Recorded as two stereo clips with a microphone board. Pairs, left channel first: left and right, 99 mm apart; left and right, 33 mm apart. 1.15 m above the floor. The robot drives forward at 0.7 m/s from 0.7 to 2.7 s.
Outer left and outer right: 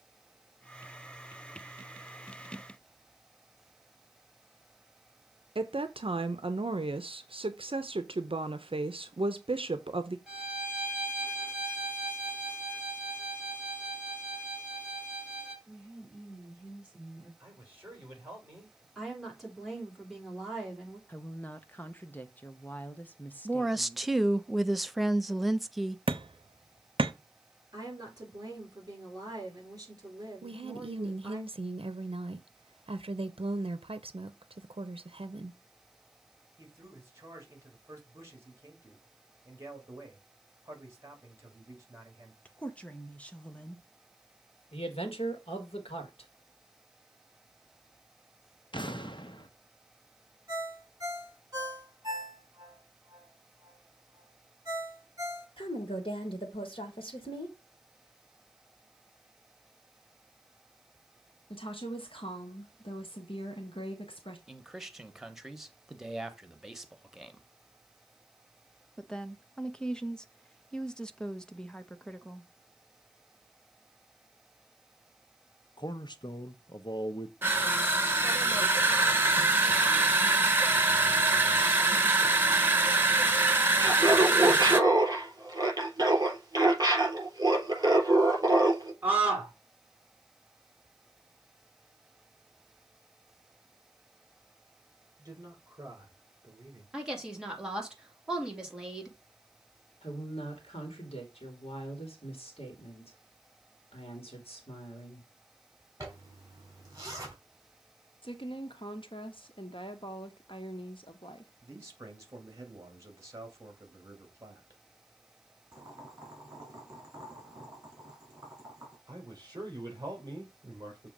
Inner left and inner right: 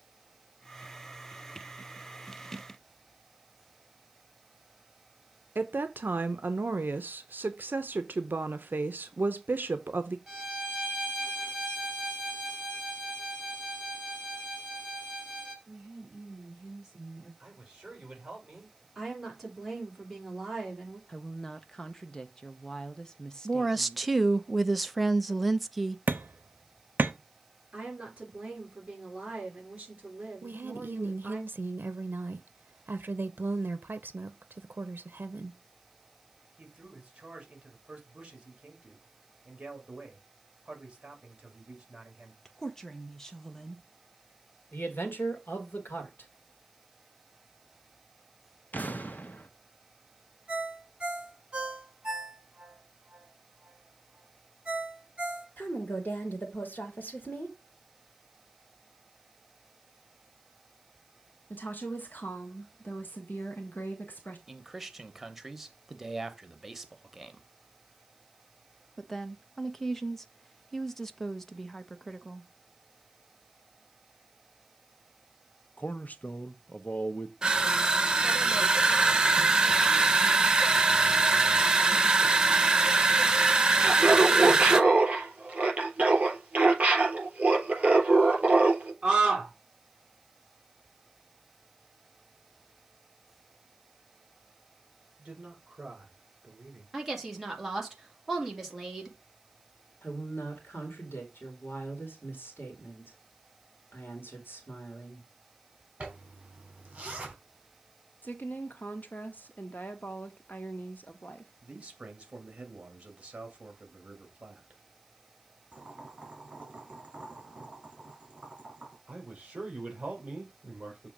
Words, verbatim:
At that time, Honorius, successor to Boniface, was bishop of the I was sure you would help me. I am not to blame for being alive, and I will not contradict your wildest mistakes. Boris, too, with his friend Zelensky. I am not to blame for being alive and wishing to live. We had evening hymn singing every night after they'd blown their pipe smoke to the quarters of heaven. He threw his charge into the first bushes he came to and galloped away, hardly stopping till he reached Nottingham. Torturing me, Chauvelin. The Adventure of the Cart. Come and go down to the post office with me. Natasha was calm, though a severe and grave expression. In Christian countries, the day after the baseball game. But then, on occasions, he was disposed to be hypercritical. Cornerstone of all with... Ah! Did not cry, believe it. I guess he's not lost, only mislaid. I will not contradict your wildest misstatement, I answered, smiling. Sickening contrasts and diabolic ironies of life. These springs form the headwaters of the South Fork of the River Platte. I was sure you would help me, remarked the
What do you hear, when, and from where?
5.5 s a woman speaking: 65° right (ahead or behind), 0.6 m
10.3 s a violin: 5° right (ahead or behind), 3.5 m
15.7 s a woman speaking: 5° right (ahead or behind), 4.5 m
17.4 s a man speaking: 20° right (ahead or behind), 4 m
18.9 s a woman speaking: centre (ahead or behind), 3 m
21.1 s a woman speaking: 20° left (ahead or behind), 0.8 m
23.4 s a woman speaking: centre (ahead or behind), 0.5 m
26.1 s hammering: 65° right (ahead or behind), 0.8 m
27.7 s a woman speaking: 35° right (ahead or behind), 4 m
30.4 s a woman speaking: 70° right (ahead or behind), 0.7 m
36.6 s a man speaking: 30° right (ahead or behind), 2.5 m
42.5 s a woman speaking: 15° left (ahead or behind), 0.8 m
44.7 s a man speaking: 80° left, 1.6 m
48.7 s an explosion: 50° left (ahead or behind), 0.7 m
50.5 s a ringtone: 35° right (ahead or behind), 3.5 m
55.6 s a woman speaking: 65° left (ahead or behind), 1.3 m
61.5 s a woman speaking: 65° left (ahead or behind), 1.2 m
64.5 s a man speaking: 5° right (ahead or behind), 0.9 m
69.0 s a woman speaking: 10° left (ahead or behind), 0.8 m
75.8 s a man speaking: 45° left (ahead or behind), 0.6 m
77.4 s crushing: 20° right (ahead or behind), 0.7 m
83.8 s laughter: 40° right (ahead or behind), 3.5 m
89.0 s a scream: 15° right (ahead or behind), 2.5 m
95.2 s a man speaking: 35° right (ahead or behind), 4.5 m
96.9 s a woman speaking: 5° right (ahead or behind), 2 m
100.0 s a woman speaking: 80° left, 1.8 m
106.0 s a zipper: 35° right (ahead or behind), 3 m
108.2 s a woman speaking: 60° left (ahead or behind), 1.0 m
111.6 s a man speaking: 30° right (ahead or behind), 2.5 m
115.7 s boiling: 30° right (ahead or behind), 3.5 m
119.1 s a man speaking: 40° right (ahead or behind), 4.5 m